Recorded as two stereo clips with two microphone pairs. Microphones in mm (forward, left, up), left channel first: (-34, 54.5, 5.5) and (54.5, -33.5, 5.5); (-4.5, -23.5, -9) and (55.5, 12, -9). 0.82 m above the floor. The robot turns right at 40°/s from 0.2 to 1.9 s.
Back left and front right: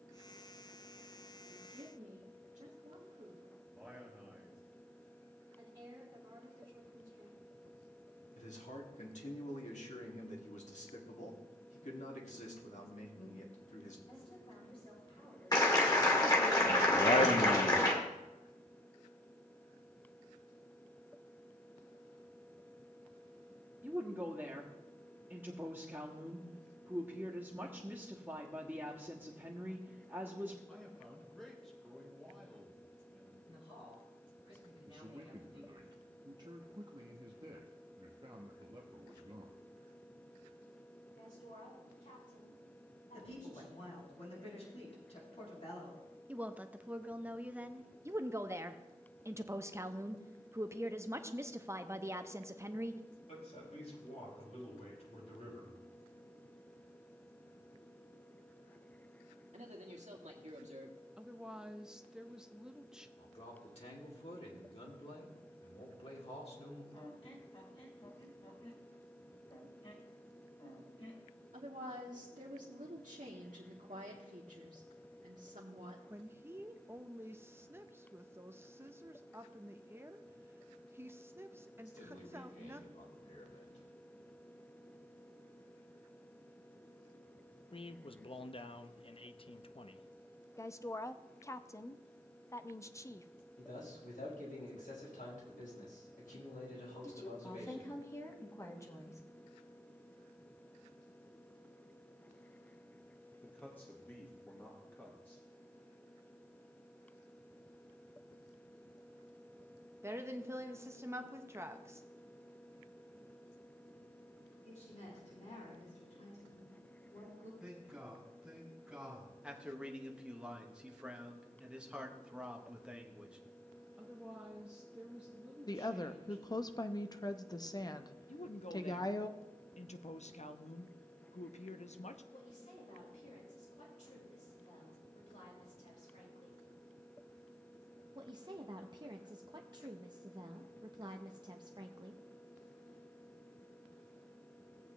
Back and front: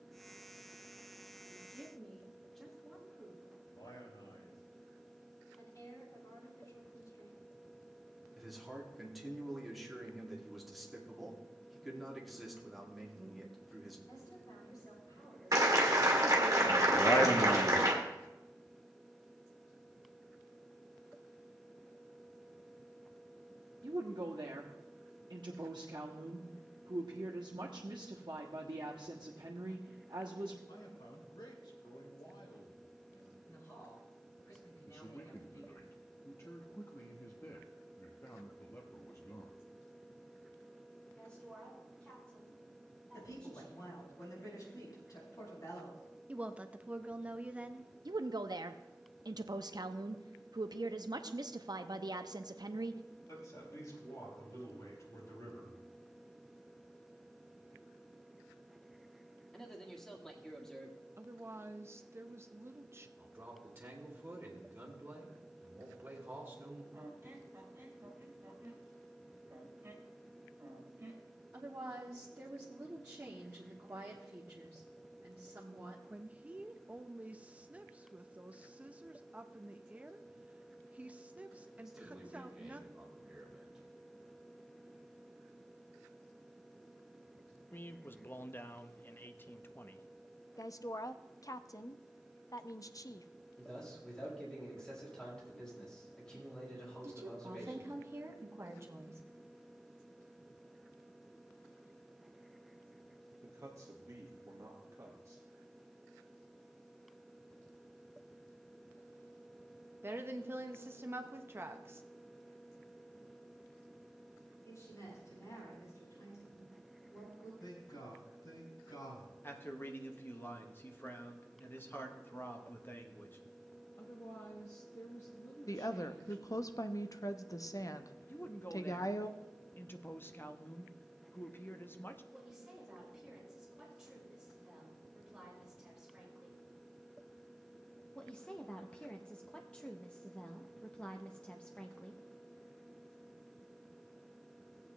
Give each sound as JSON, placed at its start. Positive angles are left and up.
{"t": 1.4, "sound": "a woman speaking", "azimuth_deg": -80, "distance_m": 2.0}
{"t": 3.6, "sound": "a man speaking", "azimuth_deg": -135, "distance_m": 5.5}
{"t": 5.6, "sound": "a woman speaking", "azimuth_deg": -115, "distance_m": 2.5}
{"t": 8.3, "sound": "a man speaking", "azimuth_deg": 120, "distance_m": 2.0}
{"t": 14.1, "sound": "a woman speaking", "azimuth_deg": 180, "distance_m": 6.5}
{"t": 15.5, "sound": "a clap", "azimuth_deg": 75, "distance_m": 1.9}
{"t": 16.9, "sound": "a man speaking", "azimuth_deg": 165, "distance_m": 0.8}
{"t": 23.8, "sound": "a woman speaking", "azimuth_deg": 30, "distance_m": 1.4}
{"t": 30.7, "sound": "a man speaking", "azimuth_deg": -140, "distance_m": 2.5}
{"t": 33.5, "sound": "a man speaking", "azimuth_deg": 180, "distance_m": 4.0}
{"t": 34.9, "sound": "a man speaking", "azimuth_deg": -100, "distance_m": 0.8}
{"t": 41.1, "sound": "a woman speaking", "azimuth_deg": 135, "distance_m": 6.5}
{"t": 43.1, "sound": "a woman speaking", "azimuth_deg": 175, "distance_m": 5.0}
{"t": 46.3, "sound": "a woman speaking", "azimuth_deg": 10, "distance_m": 0.6}
{"t": 48.0, "sound": "a woman speaking", "azimuth_deg": 25, "distance_m": 0.7}
{"t": 53.3, "sound": "a man speaking", "azimuth_deg": 170, "distance_m": 5.5}
{"t": 59.5, "sound": "a man speaking", "azimuth_deg": -65, "distance_m": 1.8}
{"t": 61.2, "sound": "a woman speaking", "azimuth_deg": 35, "distance_m": 0.6}
{"t": 63.2, "sound": "a man speaking", "azimuth_deg": 95, "distance_m": 2.5}
{"t": 66.9, "sound": "a squeak", "azimuth_deg": 90, "distance_m": 1.9}
{"t": 71.5, "sound": "a woman speaking", "azimuth_deg": -25, "distance_m": 1.4}
{"t": 76.1, "sound": "a woman speaking", "azimuth_deg": -5, "distance_m": 0.5}
{"t": 81.8, "sound": "a man speaking", "azimuth_deg": 115, "distance_m": 3.0}
{"t": 87.7, "sound": "a man speaking", "azimuth_deg": 160, "distance_m": 0.5}
{"t": 90.6, "sound": "a woman speaking", "azimuth_deg": -165, "distance_m": 0.5}
{"t": 93.6, "sound": "a man speaking", "azimuth_deg": 130, "distance_m": 5.0}
{"t": 97.0, "sound": "a woman speaking", "azimuth_deg": 70, "distance_m": 1.4}
{"t": 103.4, "sound": "a man speaking", "azimuth_deg": 65, "distance_m": 1.3}
{"t": 110.0, "sound": "a woman speaking", "azimuth_deg": 10, "distance_m": 0.9}
{"t": 114.6, "sound": "a woman speaking", "azimuth_deg": 165, "distance_m": 6.5}
{"t": 117.6, "sound": "a man speaking", "azimuth_deg": -130, "distance_m": 5.5}
{"t": 119.4, "sound": "a man speaking", "azimuth_deg": -120, "distance_m": 1.1}
{"t": 124.0, "sound": "a woman speaking", "azimuth_deg": -125, "distance_m": 1.0}
{"t": 125.7, "sound": "a woman speaking", "azimuth_deg": -170, "distance_m": 0.6}
{"t": 128.3, "sound": "a woman speaking", "azimuth_deg": 155, "distance_m": 0.6}
{"t": 132.3, "sound": "a woman speaking", "azimuth_deg": 115, "distance_m": 4.0}
{"t": 138.2, "sound": "a woman speaking", "azimuth_deg": -80, "distance_m": 0.6}